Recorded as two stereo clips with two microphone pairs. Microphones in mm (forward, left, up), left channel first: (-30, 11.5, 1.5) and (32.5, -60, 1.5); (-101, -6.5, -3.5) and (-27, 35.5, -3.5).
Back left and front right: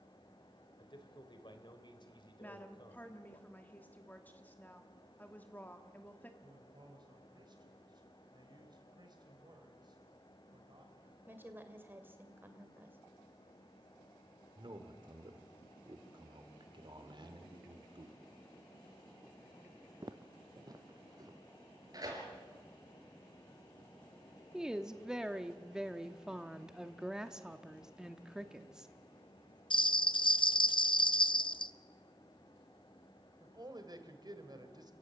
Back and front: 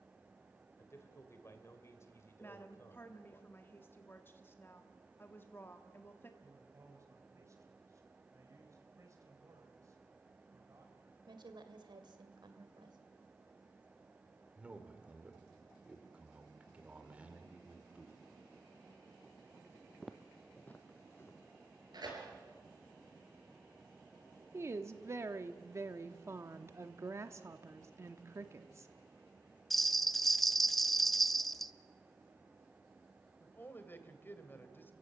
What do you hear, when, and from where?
0.8 s a man speaking: 160° left, 2.5 m
2.4 s a woman speaking: 175° right, 1.3 m
6.4 s a man speaking: 15° right, 3.5 m
11.3 s a woman speaking: 15° left, 2.5 m
14.6 s a man speaking: 40° right, 2 m
20.0 s footsteps: 60° right, 0.8 m; by 21.4 s 95° right, 1.7 m
21.9 s tearing paper: straight ahead, 5 m
24.5 s a woman speaking: 25° left, 0.9 m
29.7 s a bell: 130° left, 0.6 m
33.4 s a man speaking: 85° right, 2.5 m